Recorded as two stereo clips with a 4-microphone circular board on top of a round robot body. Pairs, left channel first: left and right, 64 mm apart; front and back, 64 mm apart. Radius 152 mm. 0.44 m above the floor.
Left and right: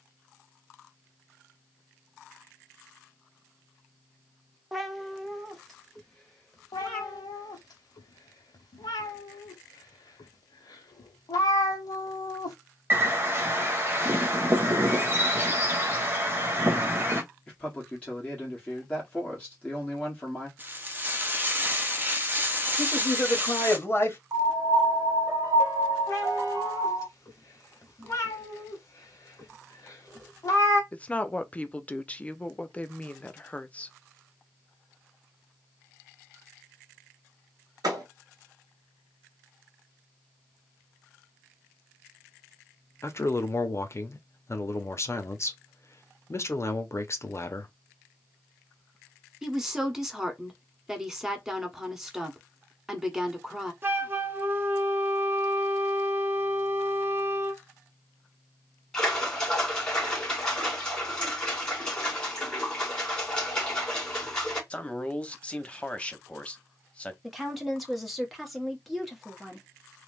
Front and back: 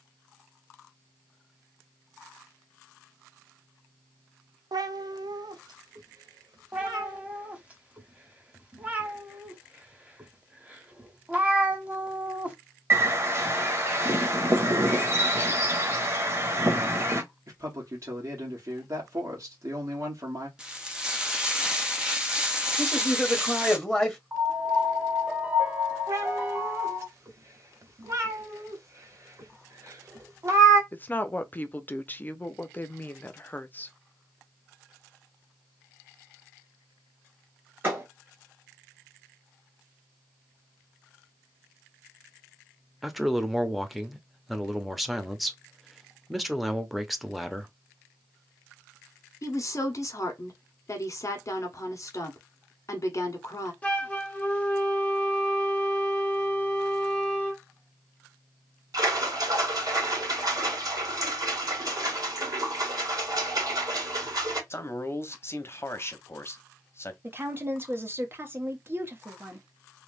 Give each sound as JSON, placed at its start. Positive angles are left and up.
{"t": 4.7, "sound": "a cat meowing", "azimuth_deg": -175, "distance_m": 0.5}
{"t": 6.7, "sound": "a cat meowing", "azimuth_deg": 110, "distance_m": 0.5}
{"t": 12.9, "sound": "a bird", "azimuth_deg": -135, "distance_m": 1.3}
{"t": 17.5, "sound": "a man speaking", "azimuth_deg": 155, "distance_m": 1.6}
{"t": 20.6, "sound": "frying", "azimuth_deg": -115, "distance_m": 1.1}
{"t": 22.8, "sound": "a man speaking", "azimuth_deg": 90, "distance_m": 1.2}
{"t": 24.3, "sound": "a piano", "azimuth_deg": -110, "distance_m": 1.6}
{"t": 26.1, "sound": "a cat meowing", "azimuth_deg": 135, "distance_m": 1.0}
{"t": 30.9, "sound": "a woman speaking", "azimuth_deg": 40, "distance_m": 0.8}
{"t": 37.8, "sound": "a thud", "azimuth_deg": -115, "distance_m": 1.1}
{"t": 43.0, "sound": "a man speaking", "azimuth_deg": 90, "distance_m": 0.9}
{"t": 49.4, "sound": "a woman speaking", "azimuth_deg": -10, "distance_m": 1.4}
{"t": 53.8, "sound": "a flute", "azimuth_deg": -55, "distance_m": 1.1}
{"t": 58.9, "sound": "a splash", "azimuth_deg": 165, "distance_m": 2.0}
{"t": 64.7, "sound": "a man speaking", "azimuth_deg": 25, "distance_m": 1.0}
{"t": 67.2, "sound": "a woman speaking", "azimuth_deg": 180, "distance_m": 1.1}